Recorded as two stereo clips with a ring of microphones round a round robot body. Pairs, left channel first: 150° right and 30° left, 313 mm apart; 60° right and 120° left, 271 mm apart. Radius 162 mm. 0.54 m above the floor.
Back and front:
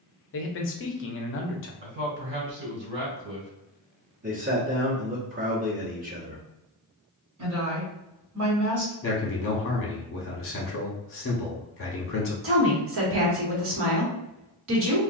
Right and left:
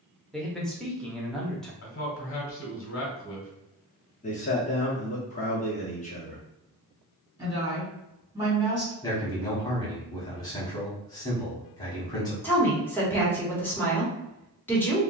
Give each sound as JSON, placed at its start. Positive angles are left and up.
{"t": 0.3, "sound": "a man speaking", "azimuth_deg": -145, "distance_m": 0.7}
{"t": 1.8, "sound": "a man speaking", "azimuth_deg": -20, "distance_m": 1.6}
{"t": 4.2, "sound": "a man speaking", "azimuth_deg": -15, "distance_m": 1.3}
{"t": 7.4, "sound": "a woman speaking", "azimuth_deg": 50, "distance_m": 2.0}
{"t": 9.0, "sound": "a man speaking", "azimuth_deg": -130, "distance_m": 1.2}
{"t": 12.4, "sound": "a woman speaking", "azimuth_deg": 20, "distance_m": 1.4}